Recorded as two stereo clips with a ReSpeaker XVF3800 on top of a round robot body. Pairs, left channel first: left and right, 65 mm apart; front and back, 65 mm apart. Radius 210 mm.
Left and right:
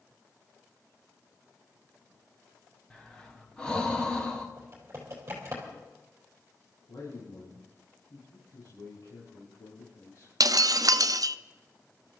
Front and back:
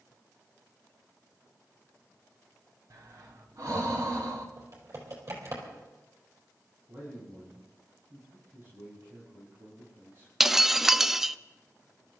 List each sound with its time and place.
2.9 s breathing: 165° left, 2.5 m
4.6 s typing on a keyboard: 140° right, 4 m
6.9 s a man speaking: 130° left, 6 m
10.4 s breaking glass: 95° right, 0.6 m